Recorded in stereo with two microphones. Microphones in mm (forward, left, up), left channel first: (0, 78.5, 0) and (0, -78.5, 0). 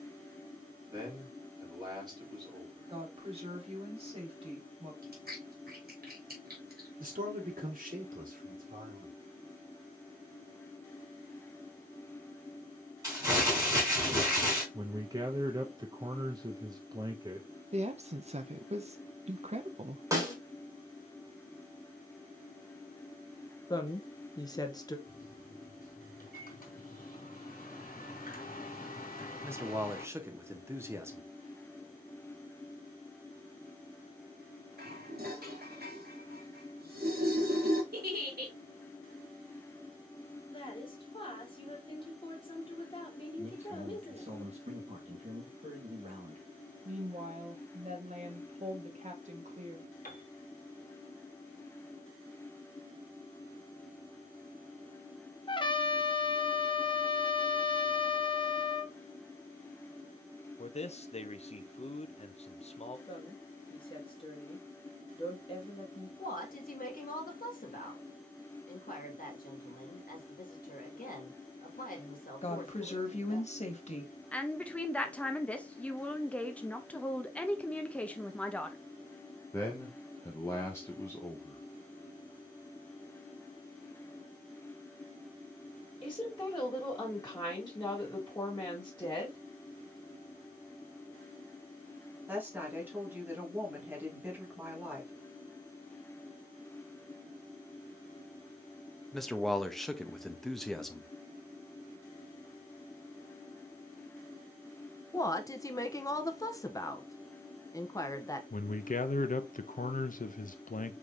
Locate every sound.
0.9 s a man speaking: 25° right (ahead or behind), 2.5 m
2.9 s a woman speaking: 40° right (ahead or behind), 3 m
5.0 s chewing: 75° right (ahead or behind), 2.5 m
7.0 s a man speaking: 60° right (ahead or behind), 2.5 m
13.0 s crumpling: 20° right (ahead or behind), 3 m
14.7 s a man speaking: 25° right (ahead or behind), 0.6 m
17.7 s a woman speaking: 45° right (ahead or behind), 0.5 m
20.1 s a snare drum: 20° right (ahead or behind), 1.7 m
23.7 s a woman speaking: 25° left (ahead or behind), 0.8 m
25.1 s a microwave: 60° left (ahead or behind), 2.5 m
29.4 s a man speaking: 15° right (ahead or behind), 0.9 m
34.8 s dishes clattering: 85° right, 1.4 m
37.9 s a giggle: 80° right, 2.5 m
40.5 s a woman speaking: 35° left (ahead or behind), 1.9 m
43.4 s a man speaking: 45° right (ahead or behind), 1.6 m
46.9 s a woman speaking: 50° right (ahead or behind), 1.0 m
50.0 s a piano: 65° left (ahead or behind), 1.2 m
55.5 s a trumpet: 30° left (ahead or behind), 0.5 m
60.6 s a man speaking: 45° left (ahead or behind), 0.6 m
63.1 s a woman speaking: 35° left (ahead or behind), 1.8 m
66.2 s a woman speaking: 65° left (ahead or behind), 1.9 m
72.4 s a woman speaking: 45° left (ahead or behind), 1.4 m
74.3 s a woman speaking: 10° left (ahead or behind), 0.8 m
79.5 s a man speaking: 15° left (ahead or behind), 0.9 m
86.0 s a woman speaking: 20° left (ahead or behind), 1.6 m
92.3 s a woman speaking: 10° right (ahead or behind), 1.5 m
99.1 s a man speaking: centre (ahead or behind), 0.8 m
105.1 s a woman speaking: 20° left (ahead or behind), 0.7 m
108.5 s a man speaking: 60° left (ahead or behind), 0.6 m